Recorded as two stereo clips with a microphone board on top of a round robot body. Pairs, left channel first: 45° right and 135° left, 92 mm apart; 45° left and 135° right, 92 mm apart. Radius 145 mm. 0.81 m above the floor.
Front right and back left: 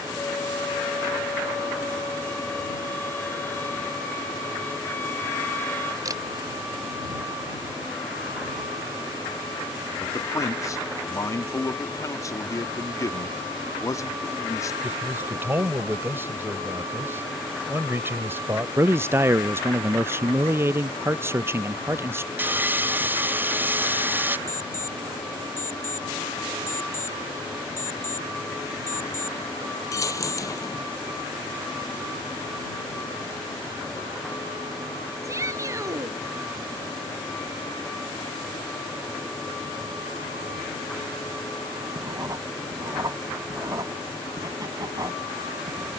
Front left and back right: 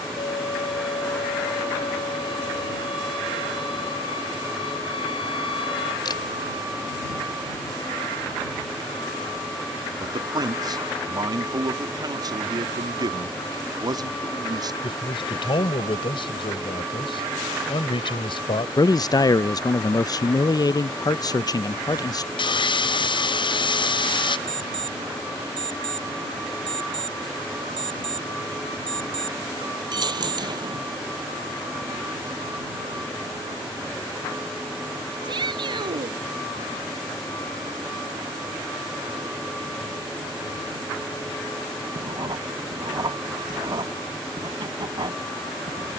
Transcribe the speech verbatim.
But the prince, mindful of the counsel he had been given, wasn't the least confused. The Tom were with us, observed Athos. On reaching the spot, Brody's diary was one of the most humiliating, heart-searching, and heart-instructing.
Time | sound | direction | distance
0.1 | a flute | 20° left | ?
6.0 | a camera shutter | 85° left | ?
10.0 | a man speaking | 95° right | ?
14.8 | a man speaking | 70° left | ?
18.8 | a man speaking | 75° left | ?
22.4 | sawing | 65° left | ?
24.5 | an alarm clock | 110° right | ?
29.9 | a dropped coin | 100° right | ?
35.2 | a shout | 170° right | ?
42.0 | writing | 175° right | ?